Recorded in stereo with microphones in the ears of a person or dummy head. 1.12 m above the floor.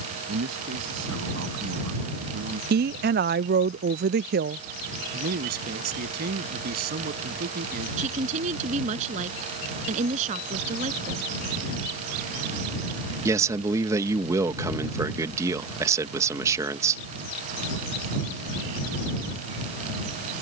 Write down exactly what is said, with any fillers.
In this case, the sun was all coming up. Um, he and I rode over the hill. In many respects, the attainment would be somewhat completely in. She continued to be much liked, and in the shop was delightful. Yes, I believe that you will come in for a good deal, I said with some assurance.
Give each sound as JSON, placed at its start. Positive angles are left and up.
{"t": 0.3, "sound": "a man speaking", "side_deg": -80}
{"t": 2.7, "sound": "a woman speaking", "side_deg": -50}
{"t": 5.1, "sound": "a man speaking", "side_deg": -55}
{"t": 8.0, "sound": "a woman speaking", "side_deg": -45}
{"t": 13.2, "sound": "a man speaking", "side_deg": -20}